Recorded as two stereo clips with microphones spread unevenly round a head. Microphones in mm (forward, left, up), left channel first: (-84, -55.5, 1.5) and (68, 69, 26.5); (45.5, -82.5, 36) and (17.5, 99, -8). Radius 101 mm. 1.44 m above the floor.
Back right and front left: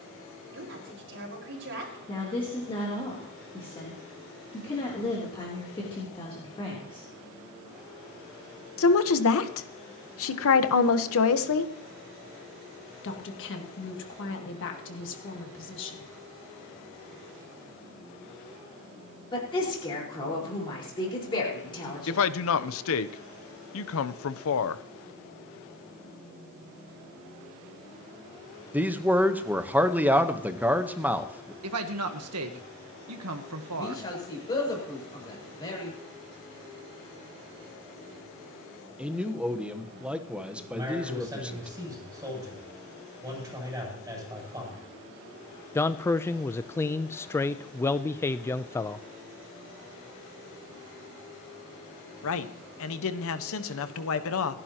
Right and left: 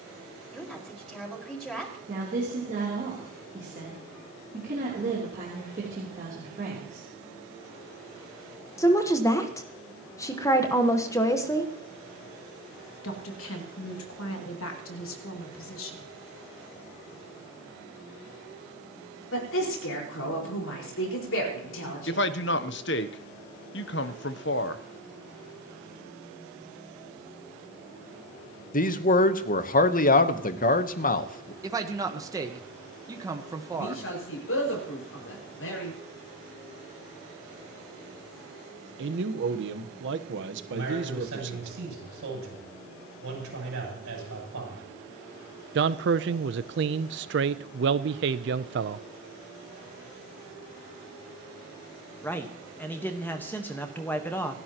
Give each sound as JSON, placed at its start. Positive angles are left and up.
{"t": 0.5, "sound": "a woman speaking", "azimuth_deg": 5, "distance_m": 5.0}
{"t": 2.1, "sound": "a woman speaking", "azimuth_deg": 155, "distance_m": 3.5}
{"t": 8.8, "sound": "a woman speaking", "azimuth_deg": -155, "distance_m": 1.3}
{"t": 13.0, "sound": "a woman speaking", "azimuth_deg": -110, "distance_m": 2.5}
{"t": 19.3, "sound": "a woman speaking", "azimuth_deg": -70, "distance_m": 5.0}
{"t": 22.1, "sound": "a man speaking", "azimuth_deg": -120, "distance_m": 0.8}
{"t": 28.7, "sound": "a man speaking", "azimuth_deg": -40, "distance_m": 1.1}
{"t": 31.6, "sound": "a man speaking", "azimuth_deg": 30, "distance_m": 1.3}
{"t": 33.8, "sound": "a man speaking", "azimuth_deg": -70, "distance_m": 7.5}
{"t": 39.0, "sound": "a man speaking", "azimuth_deg": 125, "distance_m": 1.1}
{"t": 40.7, "sound": "a man speaking", "azimuth_deg": 115, "distance_m": 8.5}
{"t": 45.8, "sound": "a man speaking", "azimuth_deg": 140, "distance_m": 0.5}
{"t": 52.2, "sound": "a man speaking", "azimuth_deg": -160, "distance_m": 1.3}